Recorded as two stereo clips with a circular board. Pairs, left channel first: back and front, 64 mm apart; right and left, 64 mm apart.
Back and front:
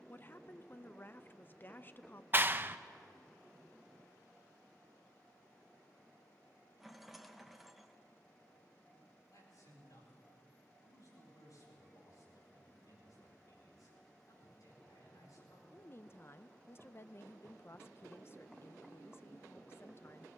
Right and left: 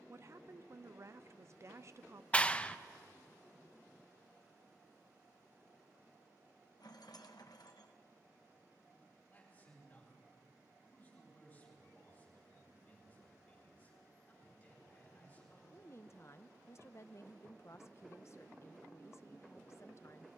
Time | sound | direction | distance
0.1 | a woman speaking | 125° left | 0.7 m
2.3 | a clap | 30° right | 0.5 m
6.8 | a rattle | 90° right | 1.1 m
9.3 | a man speaking | 155° right | 9.5 m
15.7 | a woman speaking | 130° right | 0.7 m